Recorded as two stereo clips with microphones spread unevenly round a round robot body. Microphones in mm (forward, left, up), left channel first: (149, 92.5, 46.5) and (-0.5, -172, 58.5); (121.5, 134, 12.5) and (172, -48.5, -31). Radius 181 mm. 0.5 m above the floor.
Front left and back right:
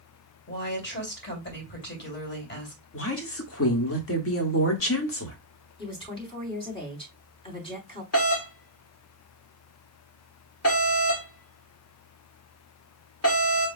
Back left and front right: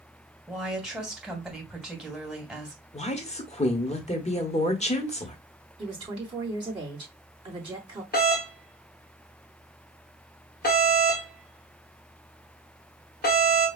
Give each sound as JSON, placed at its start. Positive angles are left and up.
{"t": 0.5, "sound": "a woman speaking", "azimuth_deg": 10, "distance_m": 3.0}
{"t": 2.9, "sound": "a woman speaking", "azimuth_deg": 45, "distance_m": 1.7}
{"t": 5.8, "sound": "a woman speaking", "azimuth_deg": -10, "distance_m": 3.5}
{"t": 8.1, "sound": "a doorbell", "azimuth_deg": 70, "distance_m": 1.8}